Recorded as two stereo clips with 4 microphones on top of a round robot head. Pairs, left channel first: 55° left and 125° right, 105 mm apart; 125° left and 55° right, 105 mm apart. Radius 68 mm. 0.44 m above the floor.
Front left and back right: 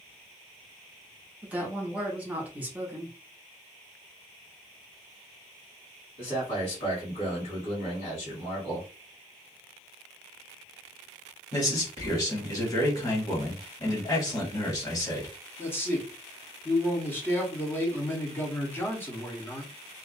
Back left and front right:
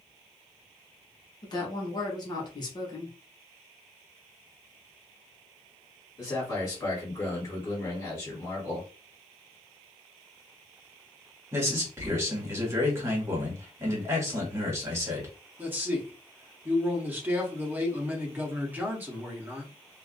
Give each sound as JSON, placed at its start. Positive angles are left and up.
{"t": 1.4, "sound": "a woman speaking", "azimuth_deg": 160, "distance_m": 1.1}
{"t": 6.2, "sound": "a man speaking", "azimuth_deg": 80, "distance_m": 1.7}
{"t": 11.5, "sound": "a man speaking", "azimuth_deg": 5, "distance_m": 1.5}
{"t": 15.6, "sound": "a man speaking", "azimuth_deg": 0, "distance_m": 0.9}